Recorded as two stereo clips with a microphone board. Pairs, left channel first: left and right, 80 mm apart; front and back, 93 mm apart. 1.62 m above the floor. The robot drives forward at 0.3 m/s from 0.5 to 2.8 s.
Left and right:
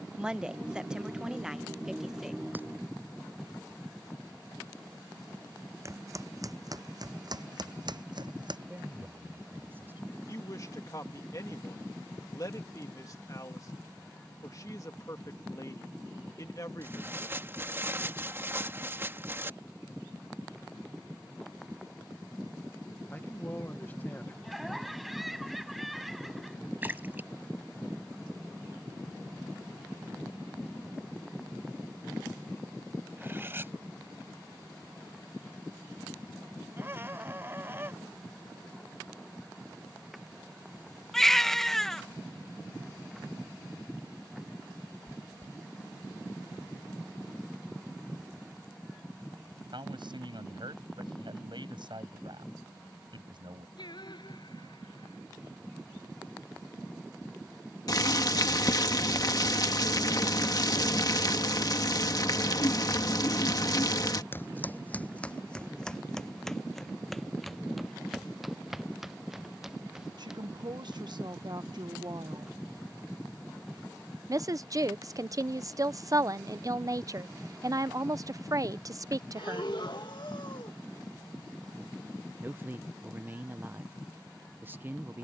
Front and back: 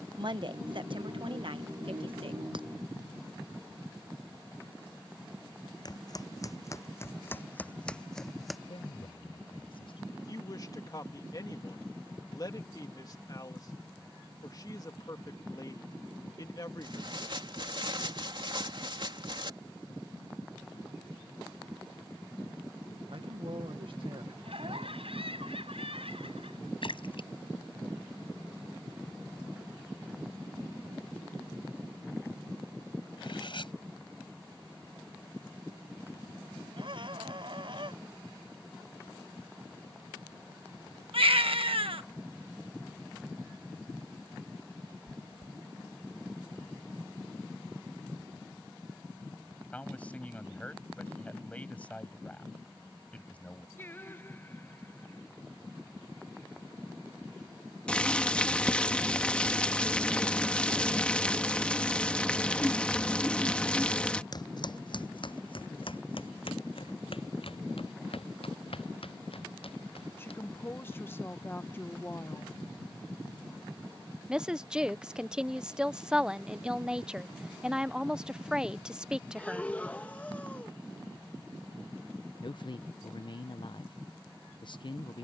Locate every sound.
0.2 s a woman speaking: 165° right; by 2.4 s 170° right
2.5 s breaking glass: 155° right
5.8 s footsteps: 40° right; by 8.6 s 90° right
8.7 s a woman speaking: 25° right
10.1 s a woman speaking: 45° left
16.8 s tearing paper: 150° right
23.1 s a man speaking: 155° left
24.4 s laughter: straight behind
26.8 s a splash: 20° right
33.2 s cutlery clinking: 25° right
36.8 s a scream: 150° right
41.1 s a baby crying: 175° left
45.1 s chewing: 15° right
49.7 s a man speaking: 75° right
53.8 s singing: 70° left
57.9 s boiling: 75° left
64.3 s footsteps: 35° left; by 71.0 s 5° right
70.2 s a woman speaking: 65° right
74.3 s a woman speaking: 100° right
79.3 s breathing: 75° left
82.4 s a man speaking: 25° right